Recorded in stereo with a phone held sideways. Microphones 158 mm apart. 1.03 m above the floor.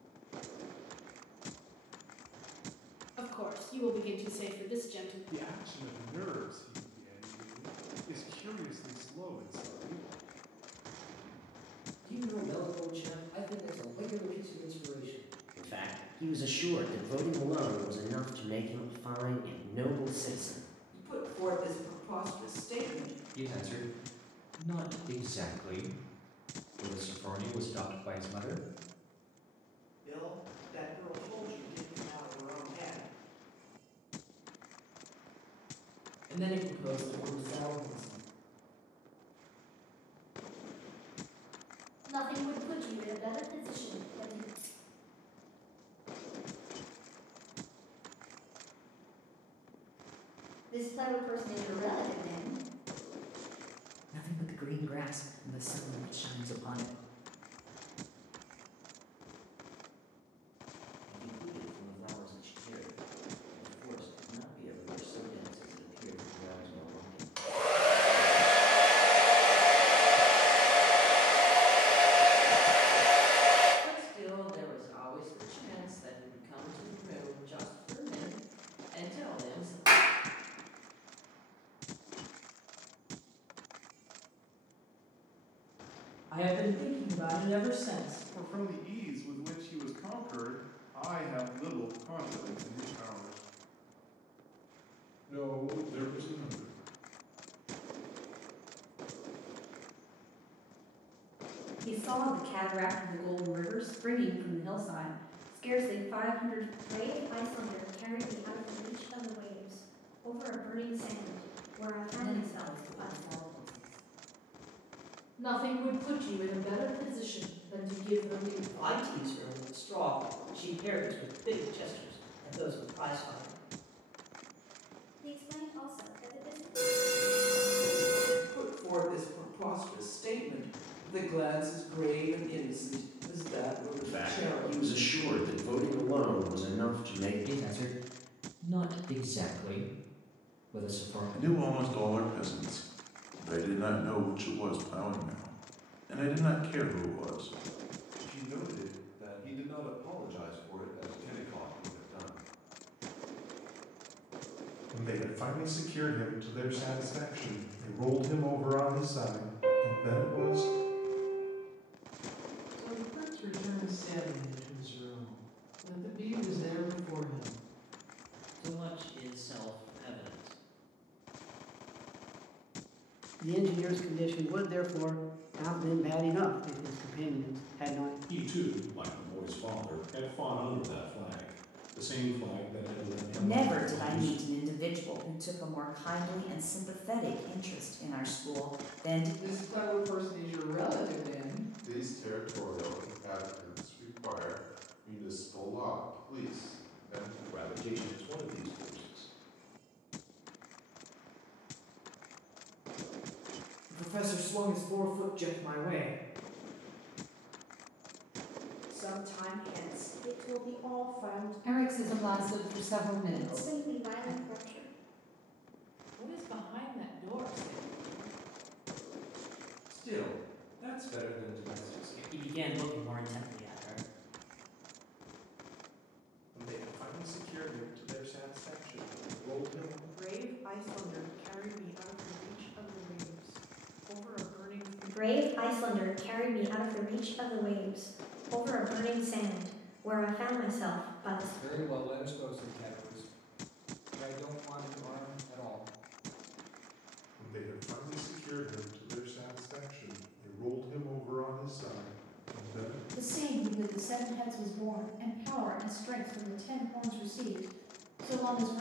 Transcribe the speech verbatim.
Of course, you will begin too safe for this gentleman. The action of the nerves, he began, is curiously slow and subtle. Do you know Melancholy Chap? I think that's a regular piece of inspiration. In fact, he was assured that voting alone was enough to make him a fine and noble citizen. He put forth this preposterous statement. He answered, not exactly. Melissa Forney was adopted by his mother. Bill, that girl told you didn't come out of her own head. And then he proposed to form Salvation. Nothing would put you in a better position than you. This clever person is your relative, then? Nothing but the green grass and the sun which shines upon it. He concluded from the flowers that she carried that the forest could not be everywhere so dense as it appeared from the eyes while walking. But still, there was always the chance that he would come to the room just for a minute and tell them something. I have been thinking about it ever since. For from the ease with which he was conquered, I have little confidence in his powers. No, there was another. He saw the cataract of the Golden River springing from the hillside. Scarcely five hundred great ice under carried me out of the reach of the waves, over a burning sand, where I found myself unfollowed. Nothing would put you in a better position than to give them the... I teased her with straw, cheap hairdos with big gestures, and those with prize fighting. He explained also that the business... Put forth this preposterous statement with a glance as grave and innocent as that of a charity. He was assured that voting alone was enough to make... He answered, not exactly. With a support. I knew almost all our peasants. I did not know which it was plowing now, and I did not care who it was. She noted that he did not apologize for it as Kennicott would have done. When they had finally secured him to their satisfaction, they rolled him over on his side, and then it was... So the prince returned sadly into his room, and the bee was there before him. So much is self-evident. The engineer's condition would therefore have been bad enough if his companions had not. He too, like the boy's father, had fought under that flag, the same flag that had led him. Never did I meet an individual who took a more kindly and sympathetic interest in our school than did this clever person is your relative, then. These territorial inhabitants require municipal law, police, and gravitation is one of these forces. The professor swung his four-foot jet my way. Some time hence, it will be all found. Paroxysm lasted for several minutes. Openly violent rupture. What is behind that door? Still, that's better than a domestic escape. He began looking more intently at her. When they had finally secured him to their satisfaction, they rolled him. The brave Icelander carried me out of the reach of the waves. Over a burning... The brave Icelander carried me out of the reach of the waves, over a burning sand, where I found myself by the... Very well, let us go, said Cadmus. But I don't want an arm at all. When they had finally secured him to their satisfaction, they rolled him over on his side, and then... The same with the seven heads was born, and power and strength from the ten horns received, so long as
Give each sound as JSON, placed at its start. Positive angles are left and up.
{"t": 3.2, "sound": "a woman speaking", "side_deg": 40, "distance_m": 0.6}
{"t": 5.3, "sound": "a man speaking", "side_deg": -25, "distance_m": 0.5}
{"t": 12.1, "sound": "a man speaking", "side_deg": 60, "distance_m": 1.9}
{"t": 15.6, "sound": "a man speaking", "side_deg": -25, "distance_m": 0.6}
{"t": 20.9, "sound": "a woman speaking", "side_deg": 45, "distance_m": 1.7}
{"t": 23.4, "sound": "a man speaking", "side_deg": 5, "distance_m": 0.9}
{"t": 30.1, "sound": "a man speaking", "side_deg": 60, "distance_m": 1.5}
{"t": 36.3, "sound": "a woman speaking", "side_deg": -20, "distance_m": 1.1}
{"t": 42.1, "sound": "a woman speaking", "side_deg": -35, "distance_m": 1.2}
{"t": 44.5, "sound": "a dropped coin", "side_deg": 15, "distance_m": 0.5}
{"t": 50.7, "sound": "a woman speaking", "side_deg": 70, "distance_m": 1.7}
{"t": 54.1, "sound": "a man speaking", "side_deg": 15, "distance_m": 0.6}
{"t": 61.1, "sound": "a man speaking", "side_deg": 85, "distance_m": 1.2}
{"t": 67.4, "sound": "a hair dryer", "side_deg": 5, "distance_m": 0.5}
{"t": 73.8, "sound": "a woman speaking", "side_deg": 0, "distance_m": 1.1}
{"t": 79.9, "sound": "a clap", "side_deg": -25, "distance_m": 1.0}
{"t": 86.3, "sound": "a woman speaking", "side_deg": -20, "distance_m": 1.2}
{"t": 88.3, "sound": "a man speaking", "side_deg": 0, "distance_m": 1.0}
{"t": 95.3, "sound": "a man speaking", "side_deg": 10, "distance_m": 1.2}
{"t": 101.8, "sound": "a woman speaking", "side_deg": -5, "distance_m": 0.8}
{"t": 106.8, "sound": "a woman speaking", "side_deg": 45, "distance_m": 1.1}
{"t": 112.1, "sound": "a woman speaking", "side_deg": 75, "distance_m": 1.3}
{"t": 115.4, "sound": "a woman speaking", "side_deg": 35, "distance_m": 1.3}
{"t": 118.7, "sound": "a man speaking", "side_deg": 55, "distance_m": 1.9}
{"t": 125.2, "sound": "a woman speaking", "side_deg": 40, "distance_m": 1.8}
{"t": 126.8, "sound": "an alarm", "side_deg": 25, "distance_m": 1.3}
{"t": 128.4, "sound": "a woman speaking", "side_deg": 55, "distance_m": 1.5}
{"t": 134.0, "sound": "a man speaking", "side_deg": 25, "distance_m": 0.9}
{"t": 137.4, "sound": "a man speaking", "side_deg": -40, "distance_m": 1.0}
{"t": 141.3, "sound": "a man speaking", "side_deg": 0, "distance_m": 0.7}
{"t": 148.3, "sound": "a man speaking", "side_deg": -35, "distance_m": 1.0}
{"t": 154.9, "sound": "a man speaking", "side_deg": -15, "distance_m": 1.4}
{"t": 159.6, "sound": "a piano", "side_deg": -50, "distance_m": 0.5}
{"t": 162.8, "sound": "a woman speaking", "side_deg": 60, "distance_m": 1.5}
{"t": 168.6, "sound": "a man speaking", "side_deg": -15, "distance_m": 0.6}
{"t": 173.4, "sound": "a man speaking", "side_deg": 5, "distance_m": 0.5}
{"t": 178.3, "sound": "a man speaking", "side_deg": 25, "distance_m": 0.8}
{"t": 183.3, "sound": "a woman speaking", "side_deg": 25, "distance_m": 0.6}
{"t": 189.4, "sound": "a woman speaking", "side_deg": 70, "distance_m": 1.7}
{"t": 191.8, "sound": "a man speaking", "side_deg": 65, "distance_m": 1.8}
{"t": 197.5, "sound": "a man speaking", "side_deg": 40, "distance_m": 1.1}
{"t": 203.9, "sound": "a man speaking", "side_deg": -40, "distance_m": 0.6}
{"t": 208.9, "sound": "a woman speaking", "side_deg": 50, "distance_m": 1.0}
{"t": 211.6, "sound": "a woman speaking", "side_deg": 75, "distance_m": 1.5}
{"t": 213.3, "sound": "a woman speaking", "side_deg": -30, "distance_m": 0.9}
{"t": 216.2, "sound": "a woman speaking", "side_deg": -50, "distance_m": 0.6}
{"t": 219.9, "sound": "a man speaking", "side_deg": 40, "distance_m": 1.2}
{"t": 222.3, "sound": "a man speaking", "side_deg": 5, "distance_m": 1.0}
{"t": 226.5, "sound": "a man speaking", "side_deg": -25, "distance_m": 1.0}
{"t": 230.0, "sound": "a woman speaking", "side_deg": -10, "distance_m": 0.9}
{"t": 235.0, "sound": "a woman speaking", "side_deg": -5, "distance_m": 1.2}
{"t": 241.6, "sound": "a man speaking", "side_deg": 35, "distance_m": 0.6}
{"t": 247.4, "sound": "a man speaking", "side_deg": 50, "distance_m": 1.3}
{"t": 253.2, "sound": "a woman speaking", "side_deg": -60, "distance_m": 0.7}